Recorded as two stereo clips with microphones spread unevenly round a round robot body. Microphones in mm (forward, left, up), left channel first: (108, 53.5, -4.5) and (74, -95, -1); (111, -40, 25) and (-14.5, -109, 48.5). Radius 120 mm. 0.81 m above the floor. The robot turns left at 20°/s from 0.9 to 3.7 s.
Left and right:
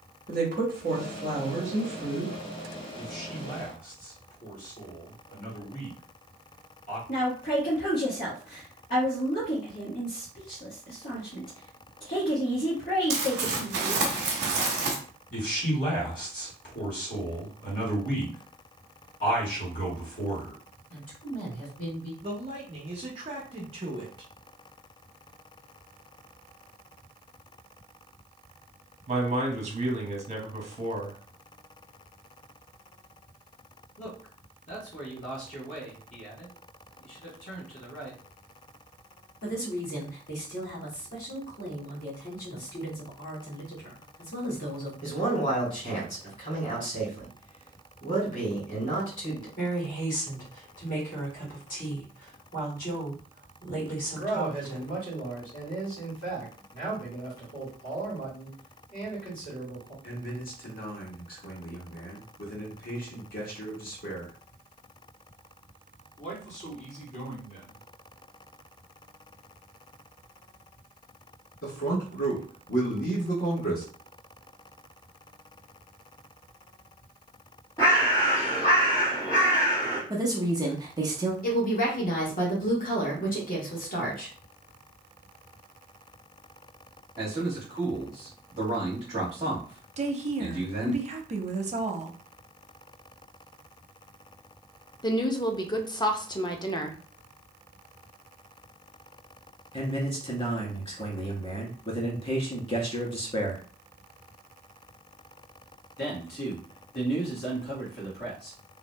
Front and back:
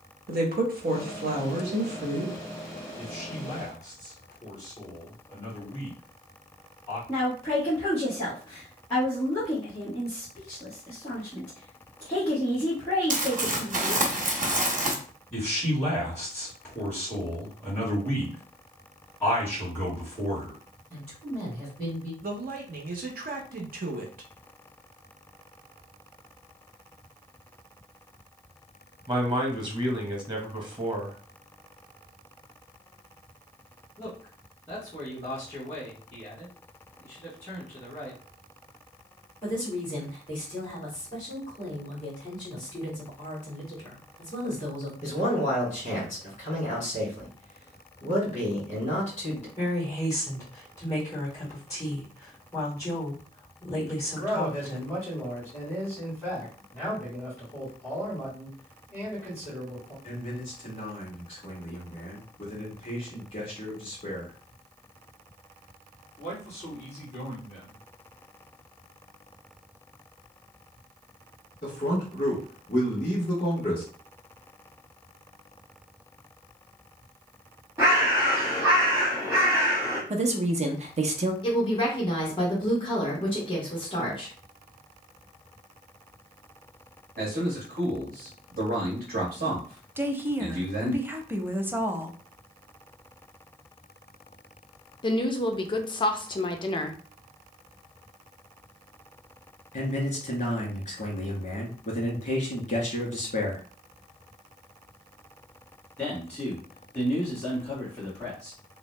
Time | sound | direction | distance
0.3 | a woman speaking | 145° right | 1.1 m
3.0 | a man speaking | 100° left | 1.7 m
7.1 | a woman speaking | 100° left | 1.0 m
13.1 | crumpling | 115° right | 0.8 m
15.3 | a man speaking | 100° left | 1.8 m
20.9 | a man speaking | 100° left | 1.9 m
22.2 | a man speaking | 160° right | 0.8 m
29.1 | a man speaking | 95° right | 1.2 m
34.0 | a man speaking | 90° left | 1.0 m
39.4 | a woman speaking | 85° left | 1.7 m
45.0 | a man speaking | 50° left | 1.6 m
49.6 | a woman speaking | 90° left | 1.7 m
54.1 | a man speaking | 100° left | 1.7 m
60.0 | a man speaking | 75° left | 1.3 m
66.2 | a man speaking | 95° left | 1.5 m
71.6 | a man speaking | 80° left | 1.0 m
77.8 | a bird | 135° left | 1.1 m
80.1 | a woman speaking | 160° right | 0.5 m
81.4 | a woman speaking | 75° left | 1.0 m
87.2 | a man speaking | 165° right | 1.0 m
90.0 | a woman speaking | 70° right | 0.7 m
95.0 | a woman speaking | 30° left | 0.5 m
99.7 | a man speaking | 30° left | 1.4 m
106.0 | a man speaking | 110° left | 1.0 m